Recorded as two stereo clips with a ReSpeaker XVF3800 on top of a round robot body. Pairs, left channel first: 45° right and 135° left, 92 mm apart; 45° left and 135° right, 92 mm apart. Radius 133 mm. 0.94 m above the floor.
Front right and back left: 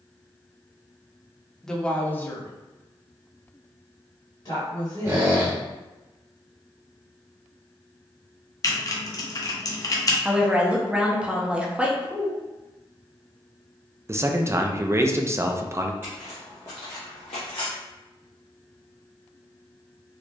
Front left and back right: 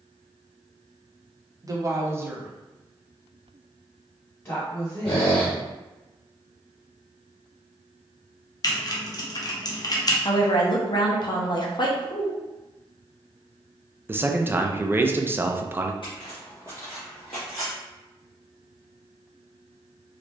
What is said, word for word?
The Wowzer. That was it. However, I look round upon life quite cool. The second time he raised himself upon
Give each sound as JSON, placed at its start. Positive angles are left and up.
{"t": 1.6, "sound": "a woman speaking", "azimuth_deg": -130, "distance_m": 0.9}
{"t": 5.0, "sound": "a squeak", "azimuth_deg": 75, "distance_m": 1.3}
{"t": 8.6, "sound": "typing on a keyboard", "azimuth_deg": 5, "distance_m": 0.8}
{"t": 10.2, "sound": "a woman speaking", "azimuth_deg": 60, "distance_m": 0.9}
{"t": 14.1, "sound": "a man speaking", "azimuth_deg": 175, "distance_m": 0.5}
{"t": 16.0, "sound": "footsteps", "azimuth_deg": 75, "distance_m": 1.0}